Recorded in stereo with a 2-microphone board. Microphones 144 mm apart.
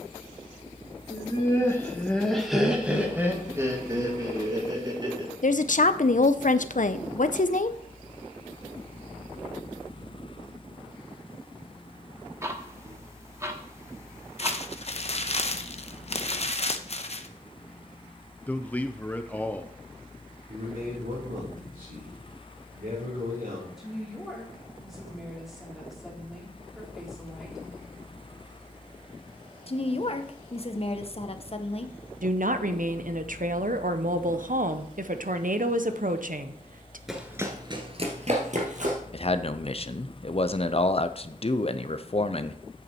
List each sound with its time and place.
1.1 s laughter: 30° left (ahead or behind), 1.7 m; by 5.3 s 35° right (ahead or behind), 3.5 m
5.4 s a woman speaking: 60° left (ahead or behind), 0.6 m
12.4 s ticking: 20° right (ahead or behind), 1.1 m
14.4 s crumpling: 45° left (ahead or behind), 0.7 m
18.5 s a man speaking: 10° left (ahead or behind), 0.5 m
20.5 s a man speaking: 85° right, 4 m
23.8 s a woman speaking: centre (ahead or behind), 3 m
29.7 s a woman speaking: 45° left (ahead or behind), 0.8 m
32.2 s a woman speaking: 70° right (ahead or behind), 0.7 m
37.1 s running footsteps: centre (ahead or behind), 1.4 m; by 39.0 s 60° right (ahead or behind), 3 m
39.1 s a man speaking: 45° left (ahead or behind), 0.6 m